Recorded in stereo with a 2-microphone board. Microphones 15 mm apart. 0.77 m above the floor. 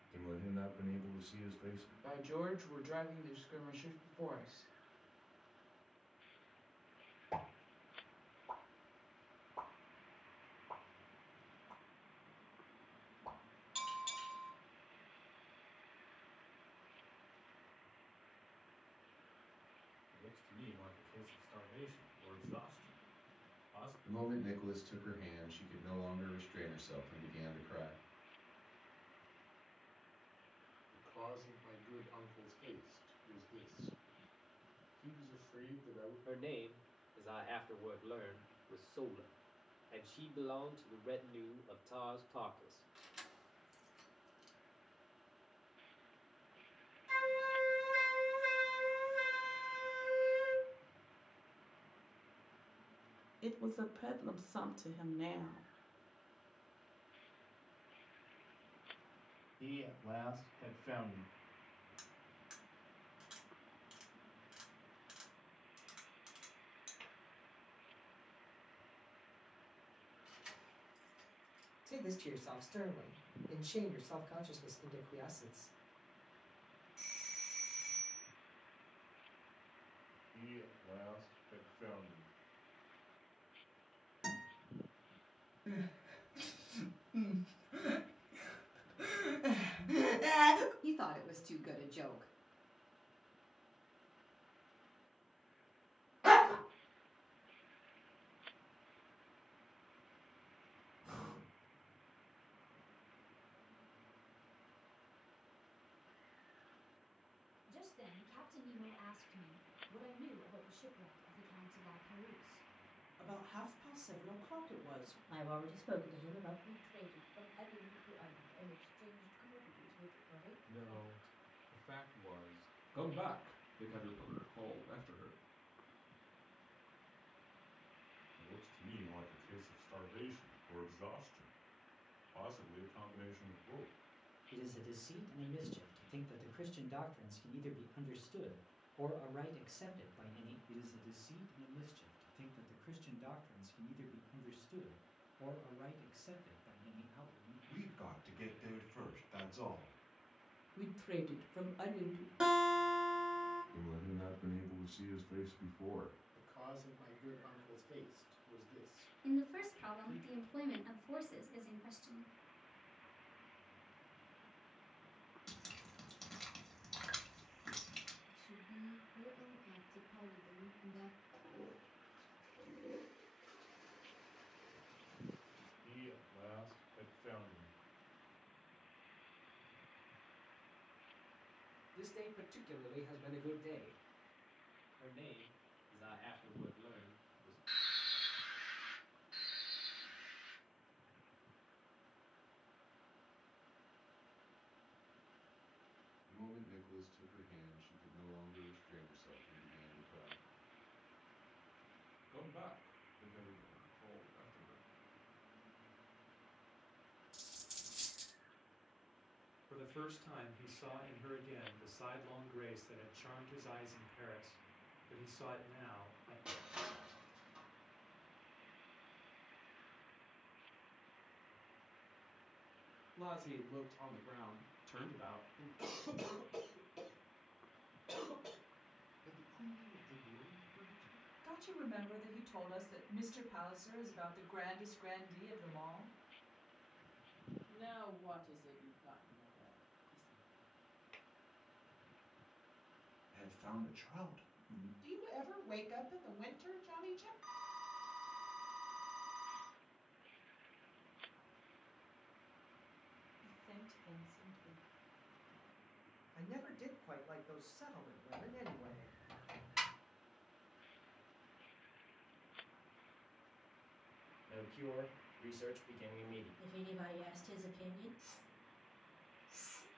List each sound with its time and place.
0.1 s a man speaking: 55° right (ahead or behind), 1.7 m
2.0 s a woman speaking: 50° right (ahead or behind), 1.5 m
7.3 s a pop: 40° right (ahead or behind), 1.4 m
13.8 s a bell: 40° right (ahead or behind), 1.1 m
20.1 s a man speaking: 40° right (ahead or behind), 1.2 m
24.1 s a man speaking: 20° right (ahead or behind), 1.4 m
30.9 s a man speaking: 20° left (ahead or behind), 1.2 m
36.2 s a man speaking: 40° right (ahead or behind), 1.2 m
43.0 s keys jangling: 30° right (ahead or behind), 0.6 m
47.1 s a flute: 55° right (ahead or behind), 1.3 m
53.4 s a woman speaking: 45° right (ahead or behind), 0.6 m
59.6 s a man speaking: 15° right (ahead or behind), 1.6 m
62.0 s cutlery clinking: 50° right (ahead or behind), 0.7 m
67.0 s tapping: 40° right (ahead or behind), 1.6 m
70.2 s keys jangling: 75° right (ahead or behind), 1.1 m
71.9 s a man speaking: 55° right (ahead or behind), 1.4 m
77.0 s a doorbell: 35° right (ahead or behind), 1.0 m
80.3 s a man speaking: 20° right (ahead or behind), 1.4 m
84.2 s a guitar: 30° right (ahead or behind), 1.2 m
85.7 s crying: 30° right (ahead or behind), 0.6 m
90.8 s a woman speaking: 30° left (ahead or behind), 0.6 m
96.2 s a dog barking: 30° right (ahead or behind), 1.0 m
101.0 s breathing: 75° right (ahead or behind), 1.6 m
107.7 s a woman speaking: 55° right (ahead or behind), 1.8 m
113.2 s a woman speaking: 65° right (ahead or behind), 0.9 m
115.3 s a woman speaking: 45° right (ahead or behind), 0.6 m
116.6 s a woman speaking: 35° right (ahead or behind), 1.6 m
120.7 s a man speaking: 30° right (ahead or behind), 0.6 m
122.9 s a man speaking: 55° right (ahead or behind), 0.8 m
128.4 s a man speaking: 35° right (ahead or behind), 1.1 m
134.5 s a man speaking: 25° left (ahead or behind), 0.7 m
140.7 s a man speaking: 25° right (ahead or behind), 0.7 m
147.7 s a man speaking: centre (ahead or behind), 1.3 m
150.8 s a woman speaking: 15° right (ahead or behind), 0.6 m
152.4 s a guitar: 50° right (ahead or behind), 1.2 m
153.7 s a man speaking: 25° left (ahead or behind), 1.1 m
156.3 s a man speaking: 20° right (ahead or behind), 1.1 m
159.2 s a woman speaking: 50° right (ahead or behind), 1.2 m
165.5 s dripping: 15° left (ahead or behind), 0.6 m
168.3 s a woman speaking: 5° left (ahead or behind), 1.3 m
171.3 s a toilet flushing: 5° left (ahead or behind), 0.6 m
175.8 s a man speaking: 30° left (ahead or behind), 0.8 m
181.9 s a man speaking: 15° right (ahead or behind), 1.0 m
185.0 s a man speaking: 60° right (ahead or behind), 1.5 m
187.7 s a bird: 10° left (ahead or behind), 0.9 m
189.3 s a bird: 85° right, 1.2 m
196.3 s a man speaking: 60° right (ahead or behind), 1.5 m
202.3 s a man speaking: 60° right (ahead or behind), 1.3 m
207.3 s a dropped coin: 10° right (ahead or behind), 1.1 m
209.7 s a man speaking: 15° right (ahead or behind), 0.9 m
216.4 s crushing: 70° right (ahead or behind), 0.6 m
223.2 s a woman speaking: 5° left (ahead or behind), 0.6 m
225.8 s a cough: 30° right (ahead or behind), 1.0 m
229.2 s a man speaking: 10° right (ahead or behind), 0.7 m
231.4 s a woman speaking: 35° right (ahead or behind), 1.5 m
237.7 s a woman speaking: 25° right (ahead or behind), 1.7 m
241.1 s tapping: 65° left (ahead or behind), 0.6 m
243.3 s a man speaking: 75° right (ahead or behind), 1.6 m
245.0 s a woman speaking: centre (ahead or behind), 0.9 m
247.4 s a phone ringing: 60° right (ahead or behind), 0.6 m
253.4 s a woman speaking: 30° right (ahead or behind), 0.9 m
256.4 s a man speaking: 10° left (ahead or behind), 0.7 m
258.3 s a squeak: 25° right (ahead or behind), 0.6 m
264.5 s a man speaking: 15° right (ahead or behind), 1.0 m
266.6 s a woman speaking: 15° right (ahead or behind), 0.8 m
268.2 s a whoosh: 30° left (ahead or behind), 0.9 m